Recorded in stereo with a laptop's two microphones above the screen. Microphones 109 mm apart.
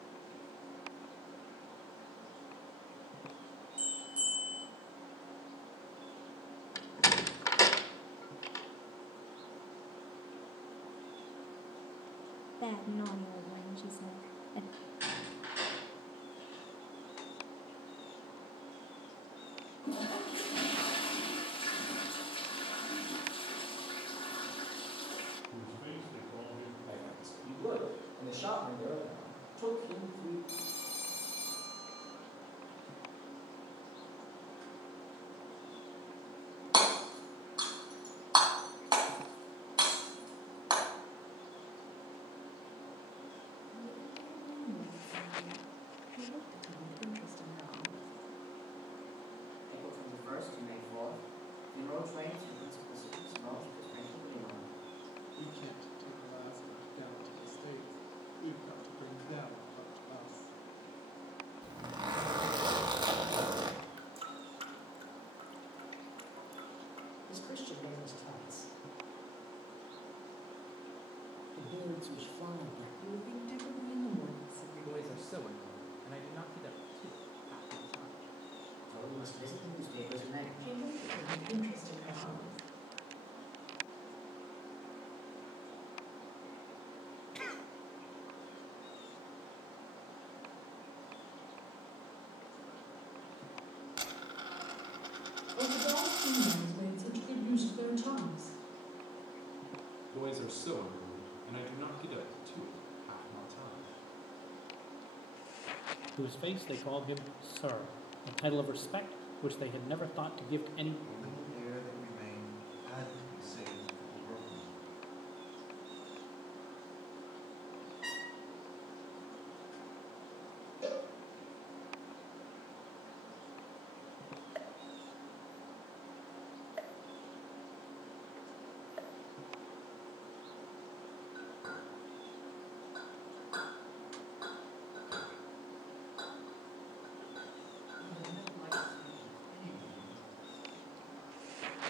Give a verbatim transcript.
Bad naughty old man, she said. He would, and the shopman thereupon took him through. Trains to principal cities, most especially Leon. We can't take Alaska down to the States. We've got to bring them up to us. His Christian name was Thomas. The birds which fly back will ring differently in the morning. Boys are so annoying, and I do not get up too half the time. So we must visit the newspapers and magazines. Interesting problems. Well, the dog females made such good use of their tongues. Boys are so unruly, and I do not get up to it half my time. To his face they called him Sir, a title of respect which they had never thought to give to any woman.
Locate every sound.
3.8 s a bell: 10° right (ahead or behind), 5 m
6.8 s a door slam: 30° left (ahead or behind), 0.6 m
12.6 s a woman speaking: 50° left (ahead or behind), 1.2 m
14.7 s a door slam: 20° right (ahead or behind), 8 m
19.8 s a toilet flushing: 55° left (ahead or behind), 0.8 m
25.5 s a man speaking: 30° right (ahead or behind), 6.5 m
26.9 s a man speaking: 35° right (ahead or behind), 6.5 m
30.5 s a phone ringing: 80° left, 3 m
36.7 s hammering: 45° right (ahead or behind), 3 m
43.7 s a woman speaking: 30° left (ahead or behind), 5.5 m
46.1 s a woman speaking: 25° right (ahead or behind), 1.6 m
49.7 s a man speaking: 30° right (ahead or behind), 9 m
55.4 s a woman speaking: 70° left (ahead or behind), 1.8 m
61.6 s a zipper: 45° right (ahead or behind), 1.6 m
63.8 s a running tap: 65° right (ahead or behind), 1.4 m
67.3 s a man speaking: 45° left (ahead or behind), 3.5 m
71.6 s a man speaking: 70° right (ahead or behind), 1.6 m
73.0 s a woman speaking: 15° left (ahead or behind), 3 m
74.8 s a man speaking: 5° right (ahead or behind), 1.3 m
78.9 s a man speaking: 35° right (ahead or behind), 9 m
80.6 s a woman speaking: 30° right (ahead or behind), 6 m
87.3 s a cough: 5° left (ahead or behind), 0.7 m
94.0 s a dropped coin: 45° right (ahead or behind), 1.0 m
95.6 s a woman speaking: 80° right, 4 m
100.1 s a man speaking: 75° right (ahead or behind), 3 m
106.2 s a man speaking: 55° left (ahead or behind), 1.0 m
111.0 s a man speaking: 5° right (ahead or behind), 7 m
118.0 s a trumpet: 5° right (ahead or behind), 2.5 m
120.8 s a cowbell: 25° right (ahead or behind), 9 m
124.5 s a pop: 15° right (ahead or behind), 1.3 m
131.3 s a clink: 45° right (ahead or behind), 7 m
138.0 s a man speaking: 5° left (ahead or behind), 7.5 m